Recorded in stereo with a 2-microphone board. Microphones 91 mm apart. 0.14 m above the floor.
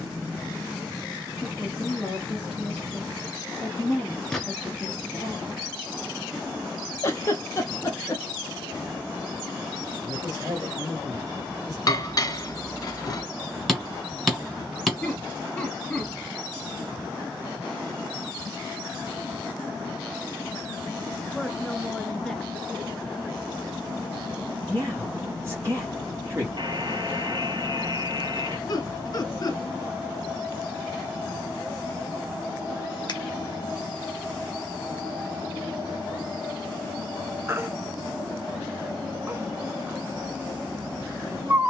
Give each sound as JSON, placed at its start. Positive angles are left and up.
{"t": 1.4, "sound": "a woman speaking", "side_deg": 20, "distance_m": 2.5}
{"t": 4.3, "sound": "a gunshot", "side_deg": 5, "distance_m": 1.1}
{"t": 7.0, "sound": "a giggle", "side_deg": 30, "distance_m": 1.3}
{"t": 10.0, "sound": "a man speaking", "side_deg": -45, "distance_m": 2.0}
{"t": 11.9, "sound": "dishes clattering", "side_deg": 45, "distance_m": 1.1}
{"t": 13.7, "sound": "hammering", "side_deg": 0, "distance_m": 1.3}
{"t": 15.0, "sound": "laughter", "side_deg": 15, "distance_m": 3.0}
{"t": 21.3, "sound": "a woman speaking", "side_deg": -5, "distance_m": 1.2}
{"t": 24.7, "sound": "a man speaking", "side_deg": -35, "distance_m": 1.5}
{"t": 26.6, "sound": "a buzzer", "side_deg": -55, "distance_m": 0.8}
{"t": 28.7, "sound": "laughter", "side_deg": 45, "distance_m": 2.5}
{"t": 33.1, "sound": "a finger snap", "side_deg": 50, "distance_m": 2.0}
{"t": 37.5, "sound": "a baby crying", "side_deg": -25, "distance_m": 0.6}